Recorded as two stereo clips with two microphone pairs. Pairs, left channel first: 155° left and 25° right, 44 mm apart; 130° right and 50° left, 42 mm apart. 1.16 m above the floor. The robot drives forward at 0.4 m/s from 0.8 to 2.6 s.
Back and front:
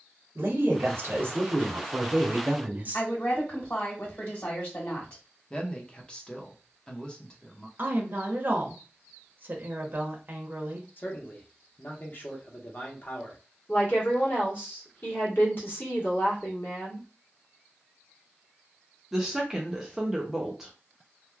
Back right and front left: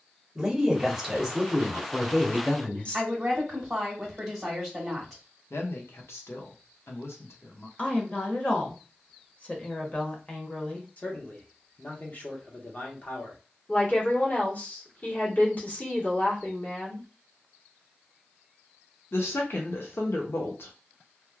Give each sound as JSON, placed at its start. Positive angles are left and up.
{"t": 0.3, "sound": "a woman speaking", "azimuth_deg": -30, "distance_m": 1.2}
{"t": 2.9, "sound": "a woman speaking", "azimuth_deg": 135, "distance_m": 1.1}
{"t": 5.5, "sound": "a woman speaking", "azimuth_deg": -140, "distance_m": 0.7}
{"t": 7.8, "sound": "a woman speaking", "azimuth_deg": -70, "distance_m": 0.9}
{"t": 11.0, "sound": "a man speaking", "azimuth_deg": -170, "distance_m": 0.8}
{"t": 13.7, "sound": "a woman speaking", "azimuth_deg": -175, "distance_m": 1.3}
{"t": 19.1, "sound": "a woman speaking", "azimuth_deg": -105, "distance_m": 0.6}